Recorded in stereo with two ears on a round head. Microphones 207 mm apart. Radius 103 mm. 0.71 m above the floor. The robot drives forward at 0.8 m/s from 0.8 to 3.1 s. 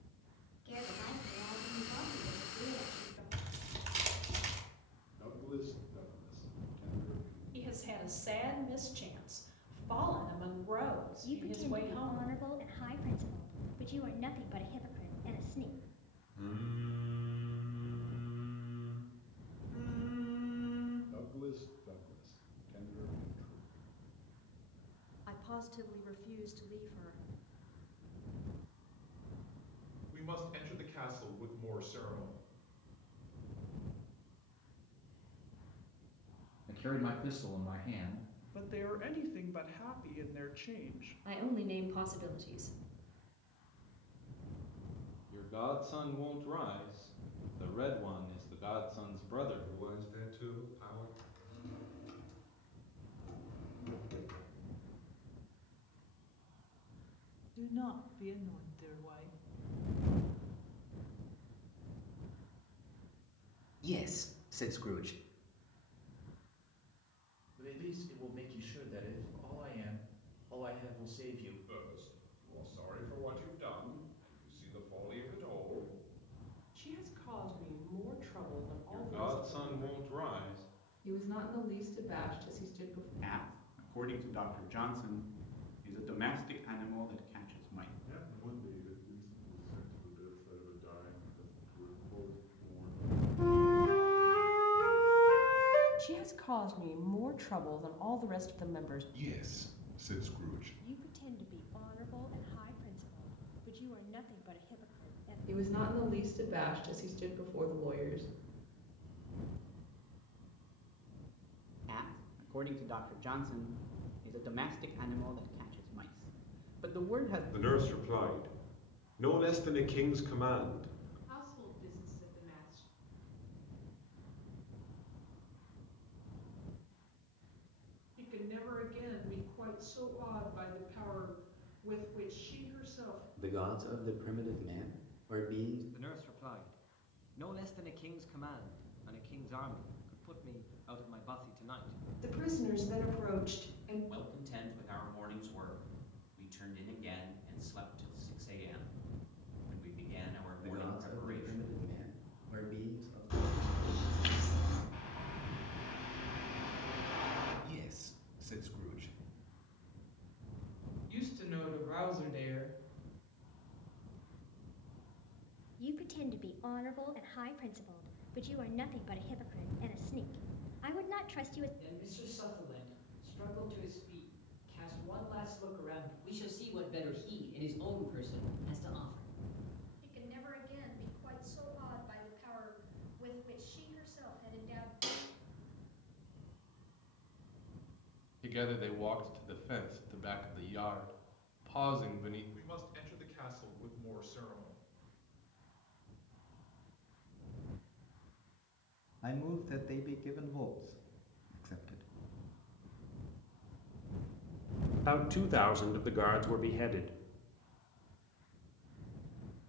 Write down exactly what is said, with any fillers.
Douglas Douglas. Never heard of him. He has had a sad mischance, fallen among rogues You in his pretend way to be home. honorable and high principled, but you are nothing but a hypocrite and a sneak. Douglas Douglas. Tender and true. I positively refuse to leave her. We must enter the castle with more ceremony. I carried my pistol in my hand. But they are anything but happy in their change. I only name possibilities. Your godson won't rise. The red one is the godson's brother. The one's dead too, power. Do not be annoyed, dear wife. Yes, said Scrooge. But at least it will make you sure that if all I am, all I have will save you. First, you are sorry for what you've done, and you see the folly of it all. She has caused me more trouble than all Your godson won't rise. He was not in the least abashed as he stood before. Cat, according to Doctor Johnson, is a domestic animal that catches mice. Yeah, no one made it recently sent to the bedside of a dying peasant to report more. She has caused me more trouble than all the rest of the members. Yes, said Scrooge. You pretend to be honorable and high principled, but you are nothing but a hypocrite. And he was not in the least abashed as he stood before the lawyers. Cat, according to Doctor Johnson, is a domestic animal that catches mice. But the word has... The nurse replied, no less than a king's command. Household business, said the master. He can never again be quite so awed by the power with which she herself... The gods of the primitive man, or beings... The nurse replied, no less than a king's command and a king's army could put me out of my bothy tonight. The prisoners then approached, and well content with our morning's work, we turned in again and slept till six a m when we began our the morning gods preparation. Of the primitive man, or beings of... Yes, said Scrooge. Used to know the rouser there. You pretend to be honorable and high principled, but you are nothing but a hypocrite and a sneak. I would not trust you as... Then Mister Sutherland struggled to his feet, cast one last look around him. We shall see what better he, in his own person, has to offer. He can never again be quite so awed by the power with which she herself had endowed... Together they walked to the fence at the back of the yard, pausing beneath... We must enter the castle with more ceremony. I move that they be given votes. Accepted. About two thousand of the guards were beheaded.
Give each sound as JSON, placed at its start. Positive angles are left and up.
{"t": 0.7, "sound": "a woman speaking", "side_deg": 70, "distance_m": 4.0}
{"t": 3.3, "sound": "tearing paper", "side_deg": -30, "distance_m": 1.0}
{"t": 5.2, "sound": "a man speaking", "side_deg": 25, "distance_m": 2.0}
{"t": 7.5, "sound": "a woman speaking", "side_deg": -35, "distance_m": 1.3}
{"t": 11.2, "sound": "a woman speaking", "side_deg": 35, "distance_m": 0.8}
{"t": 16.4, "sound": "singing", "side_deg": 75, "distance_m": 2.5}
{"t": 21.1, "sound": "a man speaking", "side_deg": 25, "distance_m": 0.8}
{"t": 25.3, "sound": "a woman speaking", "side_deg": 45, "distance_m": 0.7}
{"t": 30.1, "sound": "a man speaking", "side_deg": -10, "distance_m": 2.0}
{"t": 36.7, "sound": "a man speaking", "side_deg": 25, "distance_m": 1.3}
{"t": 38.5, "sound": "a woman speaking", "side_deg": 40, "distance_m": 0.7}
{"t": 41.2, "sound": "a woman speaking", "side_deg": -30, "distance_m": 0.7}
{"t": 45.3, "sound": "a man speaking", "side_deg": 25, "distance_m": 0.7}
{"t": 49.5, "sound": "a man speaking", "side_deg": 65, "distance_m": 3.0}
{"t": 51.2, "sound": "a drawer", "side_deg": 70, "distance_m": 2.0}
{"t": 57.6, "sound": "a woman speaking", "side_deg": 25, "distance_m": 0.7}
{"t": 63.8, "sound": "a man speaking", "side_deg": 15, "distance_m": 0.8}
{"t": 67.6, "sound": "a man speaking", "side_deg": -5, "distance_m": 1.1}
{"t": 71.7, "sound": "a man speaking", "side_deg": -35, "distance_m": 3.0}
{"t": 76.8, "sound": "a woman speaking", "side_deg": -5, "distance_m": 2.0}
{"t": 78.9, "sound": "a man speaking", "side_deg": 5, "distance_m": 1.7}
{"t": 81.0, "sound": "a woman speaking", "side_deg": 80, "distance_m": 4.0}
{"t": 83.2, "sound": "a man speaking", "side_deg": 50, "distance_m": 1.4}
{"t": 88.0, "sound": "a man speaking", "side_deg": 40, "distance_m": 1.5}
{"t": 93.4, "sound": "a flute", "side_deg": 10, "distance_m": 1.1}
{"t": 96.0, "sound": "a woman speaking", "side_deg": 15, "distance_m": 0.6}
{"t": 99.1, "sound": "a man speaking", "side_deg": -30, "distance_m": 0.8}
{"t": 100.8, "sound": "a woman speaking", "side_deg": 20, "distance_m": 0.6}
{"t": 105.5, "sound": "a woman speaking", "side_deg": -35, "distance_m": 1.7}
{"t": 111.9, "sound": "a man speaking", "side_deg": -20, "distance_m": 0.5}
{"t": 117.5, "sound": "a man speaking", "side_deg": 60, "distance_m": 1.3}
{"t": 121.3, "sound": "a woman speaking", "side_deg": 70, "distance_m": 3.5}
{"t": 128.2, "sound": "a woman speaking", "side_deg": -70, "distance_m": 2.0}
{"t": 133.4, "sound": "a man speaking", "side_deg": -20, "distance_m": 1.1}
{"t": 135.9, "sound": "a man speaking", "side_deg": 20, "distance_m": 0.7}
{"t": 142.2, "sound": "a woman speaking", "side_deg": 60, "distance_m": 2.5}
{"t": 144.1, "sound": "a man speaking", "side_deg": 55, "distance_m": 2.5}
{"t": 150.6, "sound": "a man speaking", "side_deg": -40, "distance_m": 1.6}
{"t": 153.3, "sound": "a bird", "side_deg": 80, "distance_m": 3.5}
{"t": 154.9, "sound": "a bird", "side_deg": 85, "distance_m": 4.0}
{"t": 157.6, "sound": "a man speaking", "side_deg": -30, "distance_m": 0.8}
{"t": 161.1, "sound": "a woman speaking", "side_deg": 70, "distance_m": 3.0}
{"t": 165.8, "sound": "a woman speaking", "side_deg": 40, "distance_m": 0.5}
{"t": 171.8, "sound": "a man speaking", "side_deg": 75, "distance_m": 1.6}
{"t": 176.2, "sound": "a man speaking", "side_deg": 75, "distance_m": 4.0}
{"t": 180.0, "sound": "a woman speaking", "side_deg": -40, "distance_m": 1.6}
{"t": 185.0, "sound": "a snare drum", "side_deg": -40, "distance_m": 1.8}
{"t": 188.4, "sound": "a man speaking", "side_deg": 25, "distance_m": 0.8}
{"t": 192.5, "sound": "a man speaking", "side_deg": 65, "distance_m": 1.9}
{"t": 199.2, "sound": "a man speaking", "side_deg": 30, "distance_m": 0.7}
{"t": 205.1, "sound": "a man speaking", "side_deg": 15, "distance_m": 0.6}